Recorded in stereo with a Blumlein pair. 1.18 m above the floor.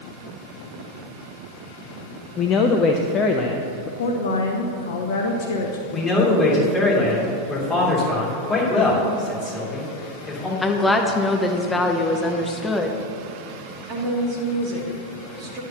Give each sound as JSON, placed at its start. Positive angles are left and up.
{"t": 2.4, "sound": "a man speaking", "azimuth_deg": 30, "distance_m": 0.5}
{"t": 4.0, "sound": "a woman speaking", "azimuth_deg": 60, "distance_m": 0.8}
{"t": 5.9, "sound": "a man speaking", "azimuth_deg": 15, "distance_m": 3.0}
{"t": 10.6, "sound": "a woman speaking", "azimuth_deg": 10, "distance_m": 0.9}
{"t": 13.9, "sound": "a woman speaking", "azimuth_deg": -30, "distance_m": 1.6}